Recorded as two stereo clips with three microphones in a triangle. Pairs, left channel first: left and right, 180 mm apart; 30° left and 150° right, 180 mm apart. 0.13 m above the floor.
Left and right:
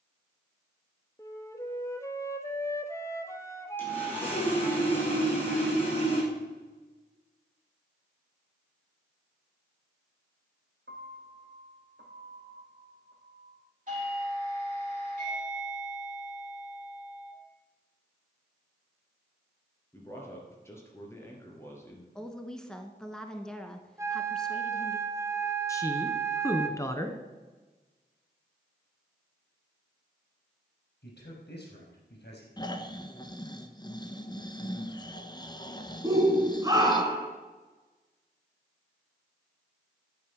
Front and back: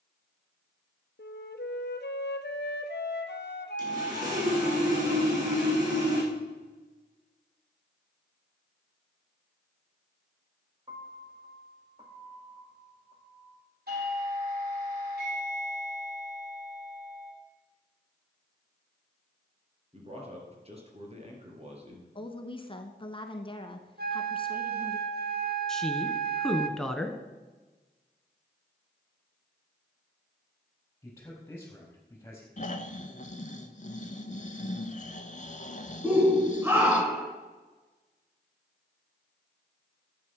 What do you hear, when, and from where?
1.2 s a flute: 15° left, 1.0 m
3.8 s sawing: 170° left, 5.5 m
10.9 s a piano: 90° right, 1.6 m
13.9 s a doorbell: 130° right, 5.5 m
19.9 s a man speaking: 165° left, 3 m
22.1 s a woman speaking: 5° left, 1.2 m
24.0 s a flute: 165° right, 0.9 m
25.7 s a woman speaking: 110° left, 1.1 m
31.0 s a man speaking: 105° left, 4.5 m
32.6 s snoring: 35° left, 1.0 m
36.0 s a shout: 100° right, 1.6 m